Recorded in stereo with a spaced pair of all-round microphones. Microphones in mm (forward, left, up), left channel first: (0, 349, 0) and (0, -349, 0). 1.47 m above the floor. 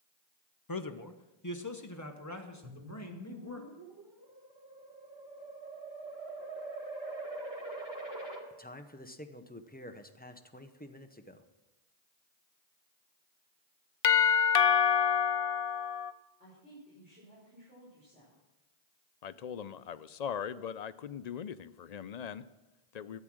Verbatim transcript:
Furthermore, the associative apparatus of the brain may work. The time for the signal to appear has passed twenty-three minutes ago. I think that you should have controlled yourself. I told him I was sorry, but I couldn't do anything for him then. That we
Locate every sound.
0.7 s a man speaking: 30° left (ahead or behind), 0.7 m; by 3.6 s 20° left (ahead or behind), 2 m
2.6 s a whoosh: 40° right (ahead or behind), 2.5 m
8.5 s a man speaking: 15° left (ahead or behind), 0.9 m
14.0 s a doorbell: 55° left (ahead or behind), 0.6 m
16.4 s a woman speaking: 15° right (ahead or behind), 5.5 m
19.2 s a man speaking: 70° left (ahead or behind), 0.6 m